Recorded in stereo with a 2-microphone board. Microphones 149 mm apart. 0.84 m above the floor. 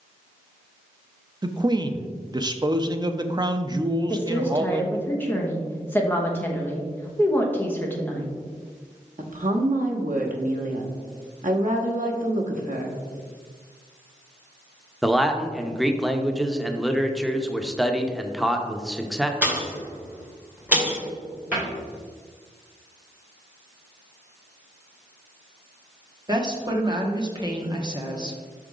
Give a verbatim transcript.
The queen, disposing of the crown jewels in Esther's hall. tired with her journey, said Mamma tenderly. We won't tease her tonight. Upon my word, Amelia, I rather like the look of her. The Latin and Greek languages and literatures were studied and taught with success. Best put him out of his pain, I says.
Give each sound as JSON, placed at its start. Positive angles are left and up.
{"t": 1.4, "sound": "a man speaking", "side_deg": -30, "distance_m": 0.5}
{"t": 4.1, "sound": "a woman speaking", "side_deg": 15, "distance_m": 1.1}
{"t": 9.2, "sound": "a woman speaking", "side_deg": -65, "distance_m": 1.1}
{"t": 15.0, "sound": "a man speaking", "side_deg": 0, "distance_m": 0.6}
{"t": 19.4, "sound": "a pop", "side_deg": -10, "distance_m": 1.9}
{"t": 21.5, "sound": "a cupboard door", "side_deg": -10, "distance_m": 3.0}
{"t": 26.3, "sound": "a woman speaking", "side_deg": -30, "distance_m": 1.1}